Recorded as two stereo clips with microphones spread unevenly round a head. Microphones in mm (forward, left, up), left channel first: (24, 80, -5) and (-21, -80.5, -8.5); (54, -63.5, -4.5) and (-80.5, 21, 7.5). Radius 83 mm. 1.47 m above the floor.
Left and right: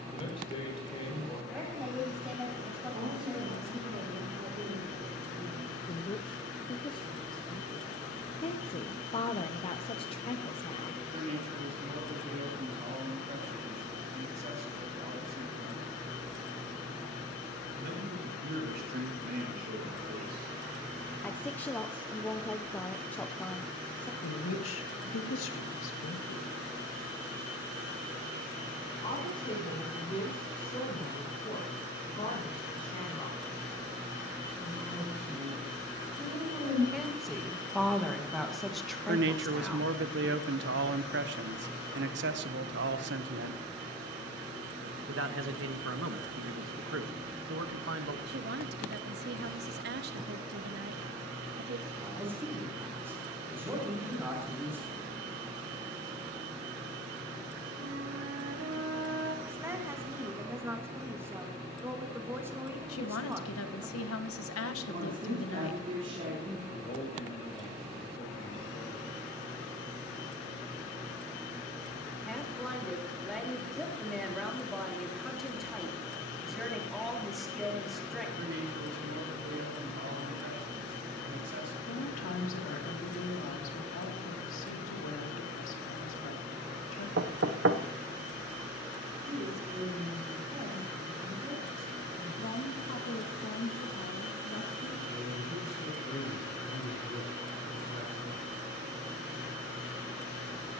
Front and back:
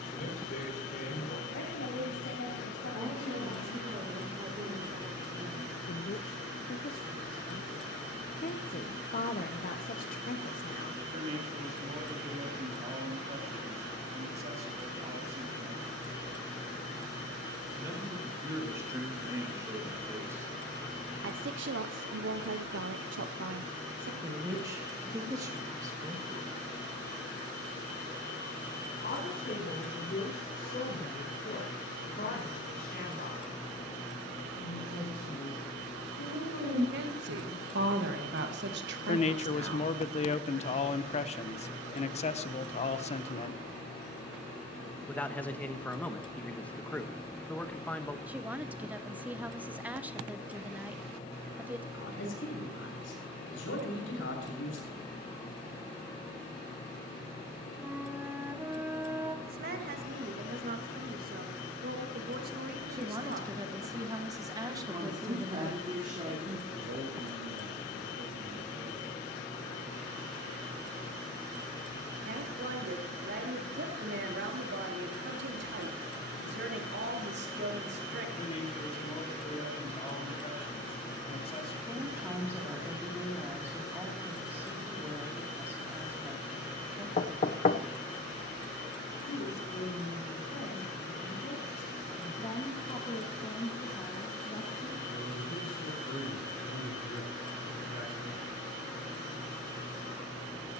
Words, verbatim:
Fancy bothering about such trifles now. Sure, the answer is what if they open the following questions and accessible to all seniors? When you're a strict financial advice, At six shots and one cake pie, chopped pie. which biggest responsibility? Our table lives celebrating court, regardless of the shamrock. Fancy bothering about such trifles. Her nature was morbidly open to all impressions and accessible to all sentiment. Without hesitating for a moment, he released the crew. The work could find both. She wanted to get up and see how Missus Ashe had lived through the night. I see. It's what we do not use. This man has leave and does not explain himself. Well, with the voice note, she wanted to get up and see how Missus Ashe had lived through the night. Can't blend it. Letting it dip the man down the body and front him tight. Turning all his skill and strength. Her nature was morbidly open to all impressions and accessible. In terms of our everyday lives, we often seem to worry as as much as he is in the home and works. Then happily explains the time next week.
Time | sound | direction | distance
0.1 | a man speaking | 15° left | 6.5 m
1.5 | a woman speaking | 20° right | 9.5 m
2.9 | a woman speaking | 155° right | 6 m
5.9 | a woman speaking | 10° left | 0.6 m
8.4 | a woman speaking | 15° left | 0.7 m
11.1 | a man speaking | 160° right | 3 m
17.8 | a man speaking | 140° right | 5.5 m
21.2 | a woman speaking | 155° left | 0.6 m
24.2 | a woman speaking | 75° left | 2 m
29.0 | a woman speaking | 15° left | 6.5 m
34.6 | a woman speaking | 30° right | 8.5 m
36.9 | a woman speaking | 165° left | 1.8 m
39.1 | a man speaking | 85° right | 1.0 m
45.1 | a man speaking | 115° right | 1.4 m
48.3 | a woman speaking | 135° right | 0.7 m
51.9 | a man speaking | 30° right | 7 m
57.8 | a flute | 135° right | 1.5 m
59.5 | a woman speaking | straight behind | 2.0 m
62.9 | a woman speaking | 75° left | 1.4 m
64.9 | a woman speaking | 155° right | 4 m
66.7 | a man speaking | 130° left | 6 m
72.2 | a woman speaking | 165° left | 3 m
78.4 | a man speaking | 85° right | 4.5 m
81.9 | a woman speaking | 70° left | 3 m
87.2 | knocking | 80° right | 0.9 m
89.3 | a woman speaking | 50° right | 4 m
92.4 | a woman speaking | 35° left | 1.7 m
95.1 | a man speaking | straight ahead | 6.5 m